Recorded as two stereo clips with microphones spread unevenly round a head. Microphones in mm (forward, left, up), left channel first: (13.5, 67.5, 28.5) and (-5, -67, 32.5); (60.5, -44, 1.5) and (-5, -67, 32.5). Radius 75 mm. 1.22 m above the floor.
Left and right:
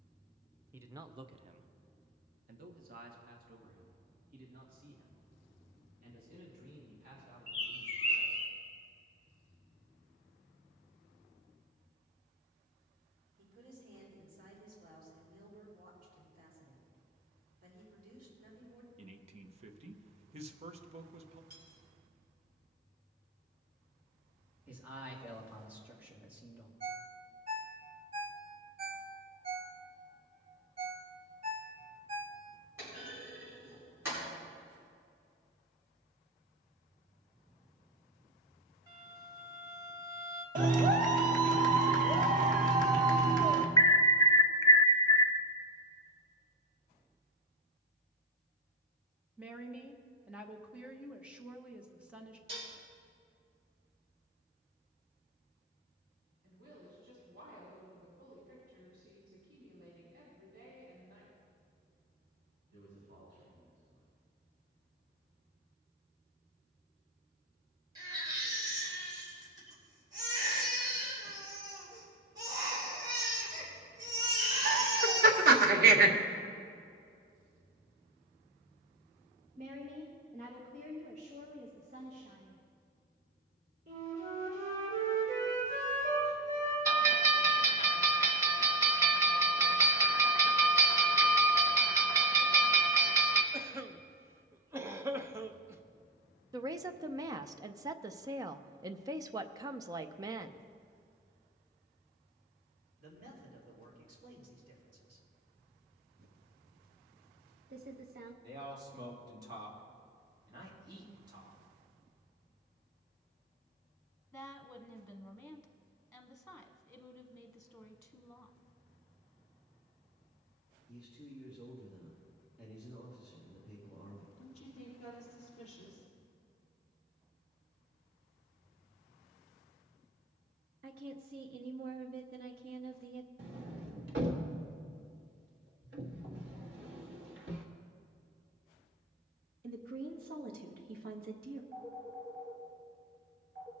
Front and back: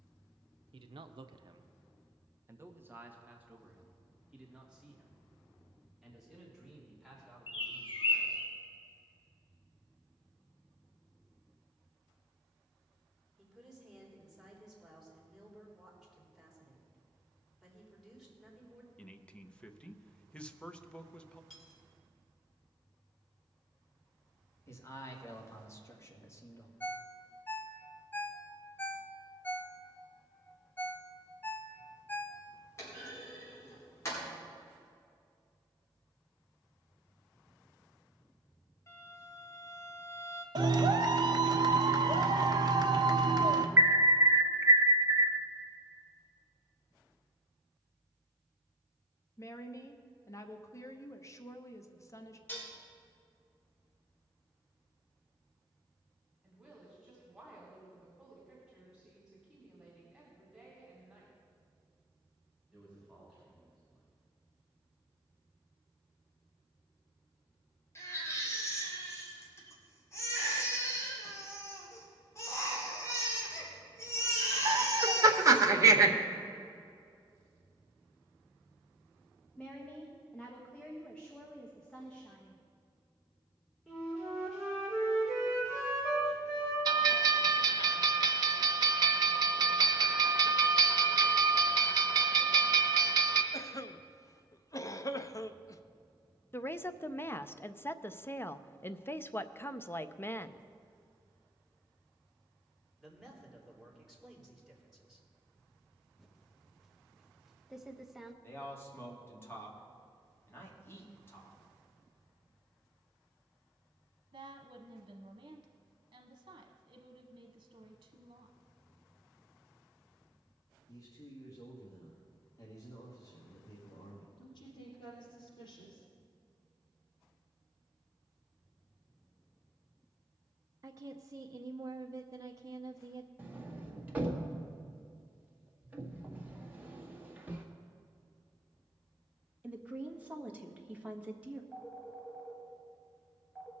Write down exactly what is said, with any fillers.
He did not look at him, and though his eyes passed over him, he did not see him. And as in a dream he passed out of the room to dress. He put his hand inside his blouse, and Milburn watched him fascinated. But he produced nothing more. In eighteen fifty, his first book was published. His eye fell upon a structure that seemed to... Marry me, and I will clear you as surely as the sun is... And Will is just wild over the fully pictured seeds accumulating every day and night. There was a faltering in his voice. Marry me, and I will clear you as surely as the sun is shining. The raise up the mast and set the sail, and face what comes like men. The method of the work explains these differences. This is the sound. They all smoked and talk, and I eat and talk. That wouldn't have been romantic, and besides, it would have made the story too long. He's two years older than I, and he's an officer in the Papal Army. Don't you think that is suspicious? I can't see any more of it than I can of the... In the green solitude, he finds a deer...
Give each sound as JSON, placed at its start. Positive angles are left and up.
{"t": 0.7, "sound": "a man speaking", "azimuth_deg": -170, "distance_m": 0.8}
{"t": 7.5, "sound": "a bird", "azimuth_deg": 30, "distance_m": 1.8}
{"t": 13.4, "sound": "a woman speaking", "azimuth_deg": -75, "distance_m": 3.5}
{"t": 19.0, "sound": "a man speaking", "azimuth_deg": -50, "distance_m": 1.0}
{"t": 21.5, "sound": "cutlery clinking", "azimuth_deg": -75, "distance_m": 3.0}
{"t": 24.7, "sound": "a man speaking", "azimuth_deg": -20, "distance_m": 2.0}
{"t": 26.8, "sound": "a ringtone", "azimuth_deg": -55, "distance_m": 0.8}
{"t": 32.8, "sound": "a clunk", "azimuth_deg": -25, "distance_m": 5.0}
{"t": 38.9, "sound": "a violin", "azimuth_deg": -35, "distance_m": 1.9}
{"t": 40.5, "sound": "a clap", "azimuth_deg": -130, "distance_m": 1.4}
{"t": 43.8, "sound": "an alarm", "azimuth_deg": 115, "distance_m": 0.8}
{"t": 49.4, "sound": "a woman speaking", "azimuth_deg": -15, "distance_m": 1.2}
{"t": 52.5, "sound": "dishes clattering", "azimuth_deg": -50, "distance_m": 2.5}
{"t": 56.4, "sound": "a woman speaking", "azimuth_deg": -80, "distance_m": 3.5}
{"t": 62.7, "sound": "a man speaking", "azimuth_deg": -70, "distance_m": 5.0}
{"t": 68.0, "sound": "a baby crying", "azimuth_deg": -35, "distance_m": 3.5}
{"t": 74.7, "sound": "laughter", "azimuth_deg": -115, "distance_m": 1.6}
{"t": 79.6, "sound": "a woman speaking", "azimuth_deg": -55, "distance_m": 1.6}
{"t": 83.9, "sound": "a flute", "azimuth_deg": -65, "distance_m": 5.0}
{"t": 86.8, "sound": "a bell", "azimuth_deg": -165, "distance_m": 0.9}
{"t": 93.5, "sound": "a cough", "azimuth_deg": -25, "distance_m": 0.8}
{"t": 96.5, "sound": "a woman speaking", "azimuth_deg": -30, "distance_m": 0.6}
{"t": 103.0, "sound": "a man speaking", "azimuth_deg": -70, "distance_m": 3.5}
{"t": 106.2, "sound": "typing on a keyboard", "azimuth_deg": -80, "distance_m": 0.9}
{"t": 108.4, "sound": "a man speaking", "azimuth_deg": -35, "distance_m": 3.0}
{"t": 114.3, "sound": "a woman speaking", "azimuth_deg": 165, "distance_m": 0.9}
{"t": 120.9, "sound": "a man speaking", "azimuth_deg": -15, "distance_m": 2.0}
{"t": 124.4, "sound": "a woman speaking", "azimuth_deg": 35, "distance_m": 4.0}
{"t": 130.8, "sound": "a woman speaking", "azimuth_deg": -115, "distance_m": 0.8}
{"t": 133.4, "sound": "a sliding door", "azimuth_deg": -100, "distance_m": 1.5}
{"t": 139.6, "sound": "a woman speaking", "azimuth_deg": -85, "distance_m": 1.7}
{"t": 141.7, "sound": "a phone ringing", "azimuth_deg": -80, "distance_m": 4.5}